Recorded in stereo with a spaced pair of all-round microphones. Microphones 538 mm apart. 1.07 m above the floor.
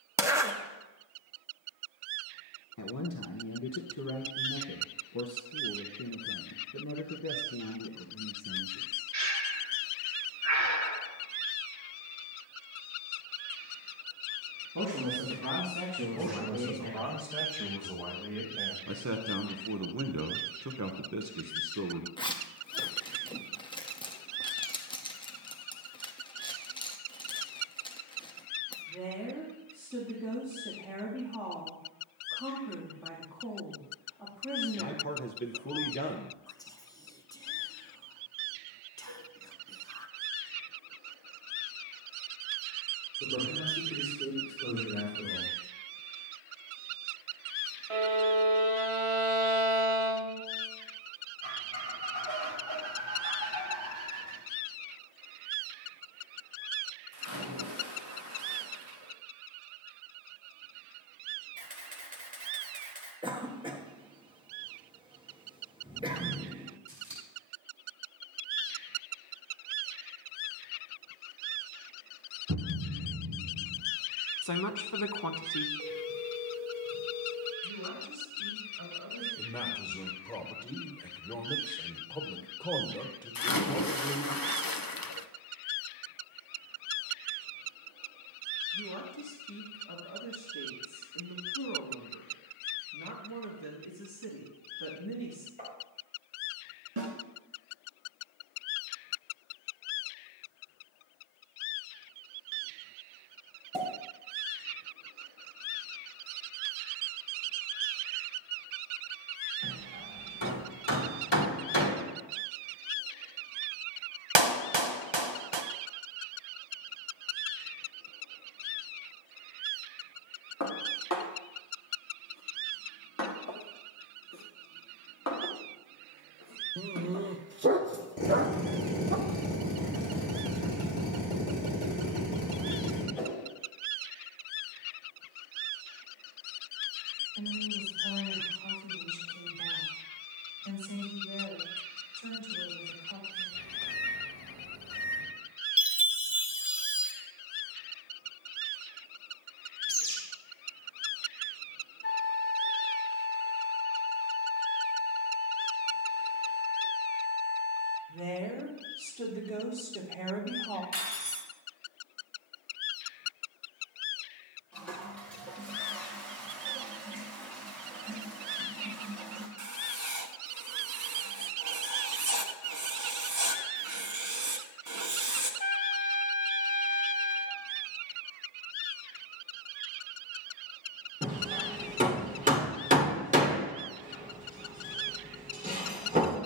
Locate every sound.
0.2 s a zipper: 5° right (ahead or behind), 0.7 m
2.8 s a man speaking: 35° left (ahead or behind), 0.8 m
9.1 s breathing: 30° right (ahead or behind), 0.7 m
14.8 s a man speaking: 30° right (ahead or behind), 1.5 m
16.1 s a man speaking: centre (ahead or behind), 4.5 m
18.9 s a man speaking: 30° right (ahead or behind), 0.7 m
22.2 s a zipper: 10° left (ahead or behind), 0.7 m
28.9 s a woman speaking: 5° right (ahead or behind), 2 m
34.8 s a man speaking: 20° left (ahead or behind), 0.6 m
36.5 s whispering: 5° left (ahead or behind), 0.7 m
39.1 s a cowbell: 40° right (ahead or behind), 2.5 m
43.2 s a man speaking: 20° left (ahead or behind), 3.5 m
47.9 s a violin: 70° right (ahead or behind), 0.7 m
51.4 s a squeak: 60° right (ahead or behind), 3 m
57.1 s a splash: 60° right (ahead or behind), 3 m
61.6 s a camera shutter: 15° right (ahead or behind), 1.5 m
63.2 s a cough: 10° right (ahead or behind), 1.1 m
66.9 s scissors: 65° right (ahead or behind), 3.5 m
72.5 s a thud: 30° right (ahead or behind), 0.8 m
74.4 s a woman speaking: 35° left (ahead or behind), 0.7 m
75.8 s a phone ringing: 70° right (ahead or behind), 2.5 m
77.6 s a woman speaking: 35° left (ahead or behind), 5 m
79.4 s a man speaking: 10° left (ahead or behind), 1.3 m
83.3 s a splash: 40° left (ahead or behind), 0.5 m
88.7 s a woman speaking: 45° left (ahead or behind), 1.6 m
95.6 s tapping: 15° right (ahead or behind), 2.5 m
97.0 s a snare drum: 40° right (ahead or behind), 2.5 m
103.7 s a pop: 5° right (ahead or behind), 5 m
109.6 s hammering: 50° left (ahead or behind), 2 m
114.3 s a clap: 55° right (ahead or behind), 0.7 m
120.6 s dishes clattering: 30° left (ahead or behind), 1.3 m
126.8 s a dog barking: 25° right (ahead or behind), 0.5 m
128.2 s a drill: 20° left (ahead or behind), 4.5 m
133.1 s a whoosh: centre (ahead or behind), 3 m
137.3 s a woman speaking: 55° right (ahead or behind), 4.5 m
143.5 s a microwave: 40° right (ahead or behind), 2.5 m
145.8 s a chime: centre (ahead or behind), 0.8 m
149.9 s a bird: 30° left (ahead or behind), 2 m
152.0 s a flute: 20° left (ahead or behind), 0.7 m
158.1 s a woman speaking: 15° left (ahead or behind), 3.5 m
160.9 s cutlery clinking: 65° right (ahead or behind), 4.5 m
164.7 s a toilet flushing: centre (ahead or behind), 2.5 m
169.6 s writing: 35° right (ahead or behind), 0.7 m
175.6 s a trumpet: 15° left (ahead or behind), 0.5 m
181.2 s hammering: 15° right (ahead or behind), 1.3 m